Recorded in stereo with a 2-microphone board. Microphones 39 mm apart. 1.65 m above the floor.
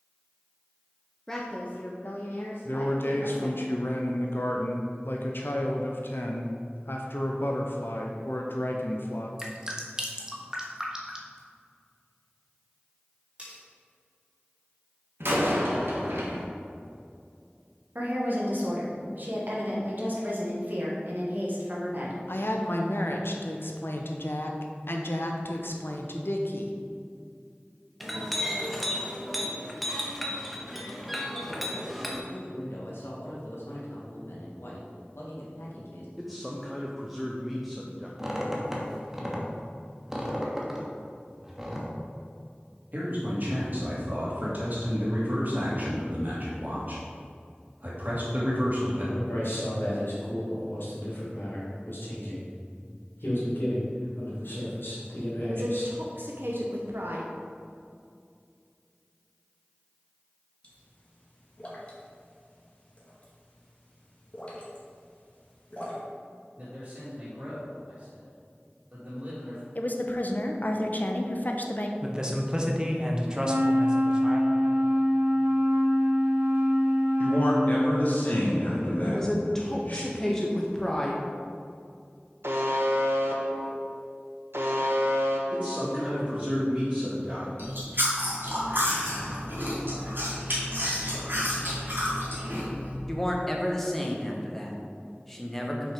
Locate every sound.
1.3 s a woman speaking: 10° left (ahead or behind), 0.8 m; by 3.6 s 55° left (ahead or behind), 1.6 m
2.6 s a man speaking: 60° left (ahead or behind), 0.7 m
9.4 s dripping: 20° right (ahead or behind), 1.0 m
13.4 s cutlery clinking: 30° right (ahead or behind), 2.5 m
15.2 s a door slam: 75° right (ahead or behind), 1.4 m
17.9 s a woman speaking: 50° right (ahead or behind), 1.8 m
22.3 s a woman speaking: 65° left (ahead or behind), 0.9 m
28.0 s a clink: centre (ahead or behind), 1.0 m
32.3 s a man speaking: 80° left, 2 m
36.2 s a man speaking: centre (ahead or behind), 0.7 m
38.2 s a squeak: 10° right (ahead or behind), 1.2 m
42.9 s a man speaking: 45° right (ahead or behind), 2.5 m
49.1 s a man speaking: 65° left (ahead or behind), 2.5 m
55.4 s a woman speaking: 65° right (ahead or behind), 0.8 m
60.6 s a pop: 30° left (ahead or behind), 1.7 m
66.6 s a man speaking: 30° right (ahead or behind), 2.5 m
69.8 s a woman speaking: 45° left (ahead or behind), 0.7 m
72.0 s a man speaking: 20° right (ahead or behind), 1.1 m
73.4 s a flute: 55° right (ahead or behind), 0.9 m
77.2 s a man speaking: 40° left (ahead or behind), 1.2 m
79.0 s a woman speaking: 15° left (ahead or behind), 0.7 m
82.4 s a buzzer: 75° right (ahead or behind), 1.0 m
85.5 s a man speaking: 40° right (ahead or behind), 2.5 m
87.6 s chewing: 60° right (ahead or behind), 3 m
93.1 s a man speaking: 10° left (ahead or behind), 1.2 m